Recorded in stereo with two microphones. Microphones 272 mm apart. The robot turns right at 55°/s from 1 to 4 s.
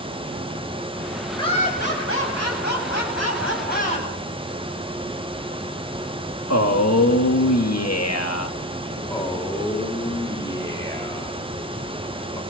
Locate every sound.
1.4 s laughter: 15° left, 8 m; by 4.1 s 160° left, 8 m
6.5 s a man speaking: 65° left (ahead or behind), 2 m
9.1 s a man speaking: 15° left (ahead or behind), 3.5 m